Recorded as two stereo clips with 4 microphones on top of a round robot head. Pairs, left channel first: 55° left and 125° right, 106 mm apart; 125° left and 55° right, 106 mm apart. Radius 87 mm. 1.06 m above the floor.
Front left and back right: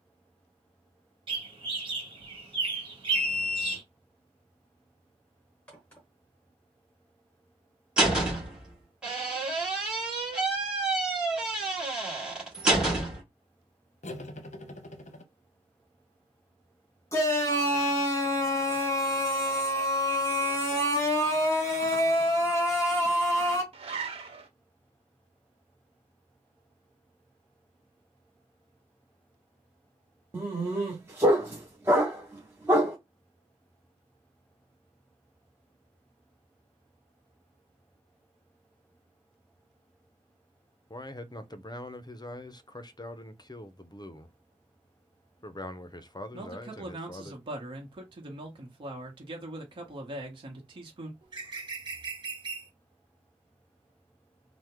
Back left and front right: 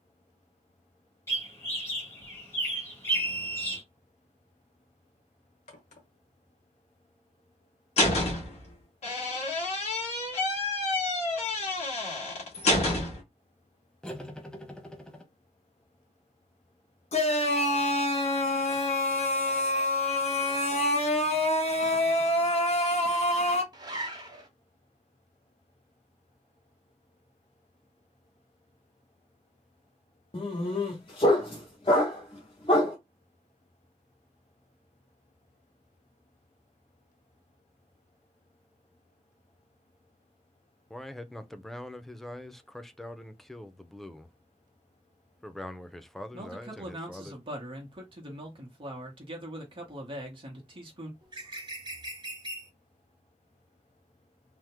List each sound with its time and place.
1.3 s a bird: 170° right, 1.3 m
3.1 s an alarm: 25° right, 1.0 m
5.7 s a crack: 130° left, 1.2 m
8.0 s a door slam: 150° left, 1.6 m
14.0 s cutlery clinking: 40° left, 0.6 m
17.1 s a shout: 115° left, 1.4 m
23.7 s a zipper: 100° right, 1.1 m
30.3 s a dog barking: 165° left, 0.8 m
40.9 s a man speaking: 40° left, 0.5 m
46.3 s a man speaking: 90° right, 1.0 m
51.2 s a bird: 90° right, 1.3 m